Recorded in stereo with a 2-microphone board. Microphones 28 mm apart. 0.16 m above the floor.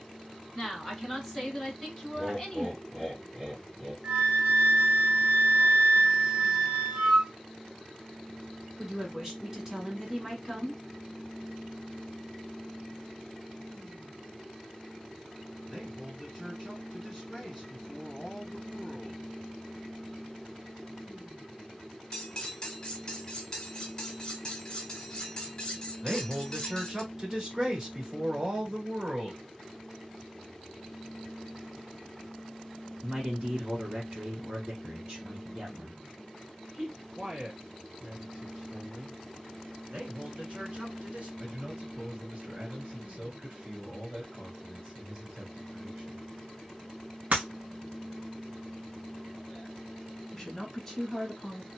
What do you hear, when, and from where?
0.6 s a woman speaking: 10° right (ahead or behind), 1.8 m; by 3.1 s 20° left (ahead or behind), 1.5 m
2.1 s laughter: 5° right (ahead or behind), 1.8 m
4.0 s a flute: 30° right (ahead or behind), 1.2 m
8.8 s a woman speaking: 25° right (ahead or behind), 1.4 m
15.7 s a man speaking: centre (ahead or behind), 2 m
22.1 s cutlery clinking: 30° left (ahead or behind), 0.9 m
26.0 s a man speaking: 25° right (ahead or behind), 1.5 m
33.0 s a man speaking: 40° right (ahead or behind), 1.4 m
36.7 s a man speaking: 30° right (ahead or behind), 1.4 m
39.9 s a man speaking: 45° right (ahead or behind), 1.5 m
41.4 s a man speaking: 25° right (ahead or behind), 1.7 m
47.3 s breaking glass: 65° right (ahead or behind), 0.6 m
50.3 s a woman speaking: 15° left (ahead or behind), 1.3 m